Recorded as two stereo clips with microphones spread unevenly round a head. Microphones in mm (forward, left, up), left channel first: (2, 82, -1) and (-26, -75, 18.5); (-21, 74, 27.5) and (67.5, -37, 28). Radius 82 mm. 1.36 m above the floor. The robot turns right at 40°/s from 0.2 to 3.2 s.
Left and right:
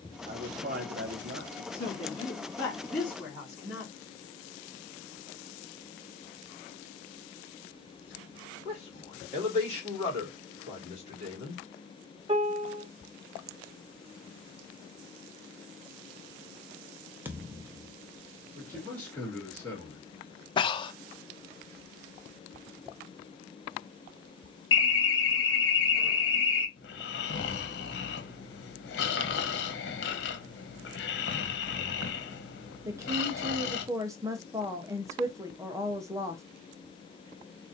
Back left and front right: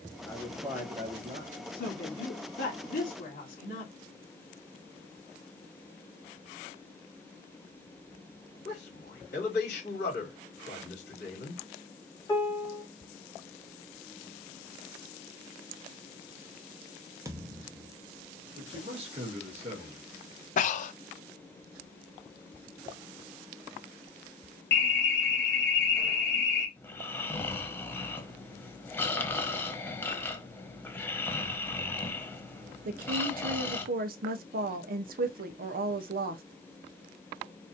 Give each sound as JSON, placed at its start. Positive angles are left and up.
{"t": 0.3, "sound": "a man speaking", "azimuth_deg": -145, "distance_m": 1.1}
{"t": 1.7, "sound": "a woman speaking", "azimuth_deg": 115, "distance_m": 3.0}
{"t": 8.7, "sound": "a man speaking", "azimuth_deg": 150, "distance_m": 3.5}
{"t": 12.3, "sound": "a piano", "azimuth_deg": -160, "distance_m": 1.0}
{"t": 17.2, "sound": "a thud", "azimuth_deg": -80, "distance_m": 0.7}
{"t": 18.6, "sound": "a man speaking", "azimuth_deg": 0, "distance_m": 1.9}
{"t": 20.6, "sound": "breathing", "azimuth_deg": 130, "distance_m": 0.6}
{"t": 24.7, "sound": "an alarm", "azimuth_deg": 145, "distance_m": 1.7}
{"t": 26.8, "sound": "snoring", "azimuth_deg": 50, "distance_m": 1.1}
{"t": 32.9, "sound": "a woman speaking", "azimuth_deg": -25, "distance_m": 0.6}